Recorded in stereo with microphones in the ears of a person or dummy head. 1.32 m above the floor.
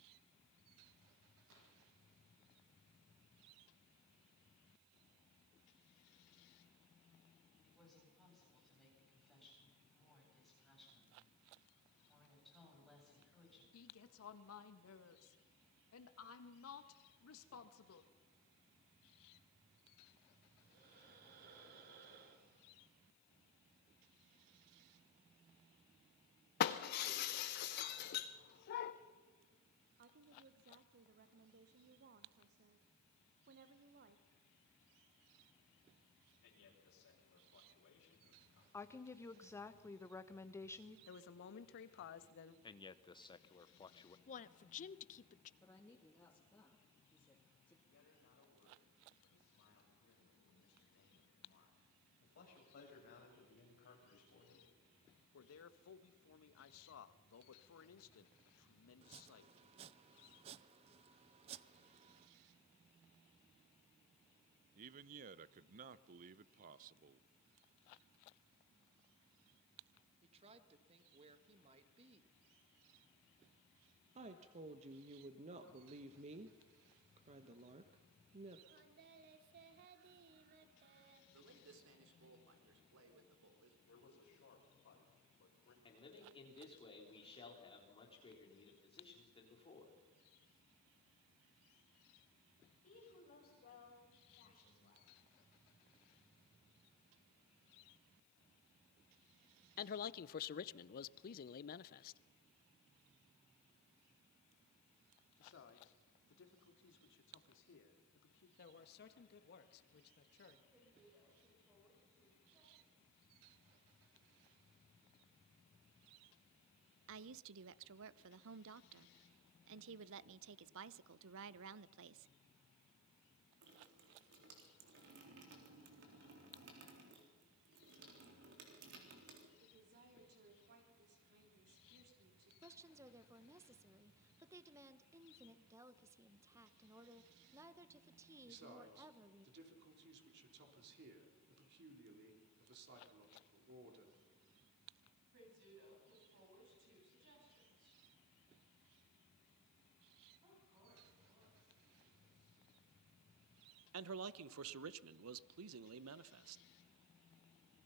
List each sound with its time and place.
1.4 s a gunshot: 70° right (ahead or behind), 10 m
7.6 s a woman speaking: centre (ahead or behind), 9 m
13.7 s a woman speaking: 80° left, 1.6 m
20.6 s breathing: 50° right (ahead or behind), 3 m
26.6 s breaking glass: 55° left (ahead or behind), 1.0 m
30.0 s a woman speaking: 55° right (ahead or behind), 1.1 m
36.4 s a man speaking: 70° left (ahead or behind), 5.5 m
38.7 s a woman speaking: 15° left (ahead or behind), 1.1 m
41.1 s a woman speaking: 65° left (ahead or behind), 1.3 m
42.6 s a man speaking: 25° left (ahead or behind), 0.9 m
44.3 s a woman speaking: 45° left (ahead or behind), 1.0 m
45.6 s a woman speaking: 15° left (ahead or behind), 2.5 m
47.9 s a man speaking: 70° left (ahead or behind), 7.5 m
52.2 s a man speaking: 55° left (ahead or behind), 7.5 m
55.3 s a man speaking: 85° left, 1.2 m
59.0 s chopping: 35° right (ahead or behind), 0.6 m
64.8 s a man speaking: 45° right (ahead or behind), 0.6 m
70.2 s a woman speaking: 30° right (ahead or behind), 1.7 m
74.2 s a woman speaking: 35° right (ahead or behind), 1.1 m
78.7 s singing: 55° right (ahead or behind), 1.4 m
81.3 s a man speaking: 75° right (ahead or behind), 3.5 m
83.9 s a man speaking: 65° left (ahead or behind), 6 m
85.8 s a man speaking: 30° left (ahead or behind), 4 m
92.8 s a woman speaking: 45° left (ahead or behind), 7 m
99.8 s a man speaking: 50° left (ahead or behind), 0.8 m
105.4 s a man speaking: 70° left (ahead or behind), 2.5 m
108.6 s a man speaking: 55° left (ahead or behind), 1.5 m
110.7 s a woman speaking: 15° right (ahead or behind), 5.5 m
117.1 s a woman speaking: 65° right (ahead or behind), 0.7 m
123.6 s dripping: 65° right (ahead or behind), 3.5 m
129.6 s a woman speaking: 55° right (ahead or behind), 4 m
132.6 s a woman speaking: 15° right (ahead or behind), 1.2 m
138.5 s a man speaking: 60° right (ahead or behind), 4 m
145.3 s a woman speaking: 60° right (ahead or behind), 8 m
150.4 s a woman speaking: 30° right (ahead or behind), 8 m
153.9 s a man speaking: 80° right, 0.8 m